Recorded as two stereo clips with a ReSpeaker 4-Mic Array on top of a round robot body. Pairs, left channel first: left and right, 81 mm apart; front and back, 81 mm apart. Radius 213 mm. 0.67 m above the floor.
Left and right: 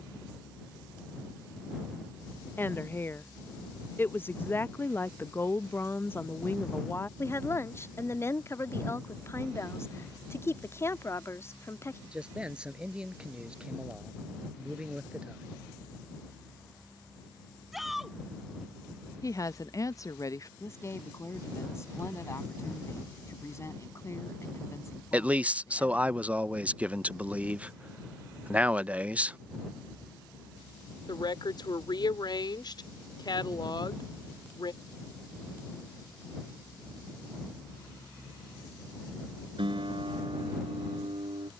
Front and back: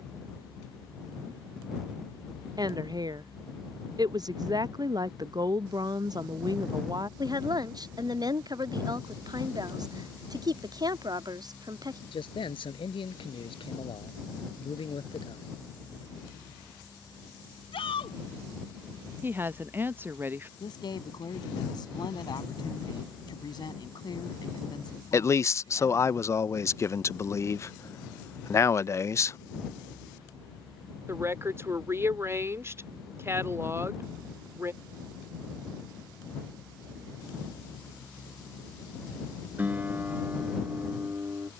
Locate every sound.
2.6 s a woman speaking: 150° left
7.2 s a woman speaking: 145° left
12.1 s a man speaking: 10° right
17.7 s a shout: 5° right
19.2 s a woman speaking: 125° left
20.6 s a woman speaking: 35° left
25.1 s a man speaking: 25° right
31.1 s a woman speaking: 120° left
39.6 s a guitar: 110° right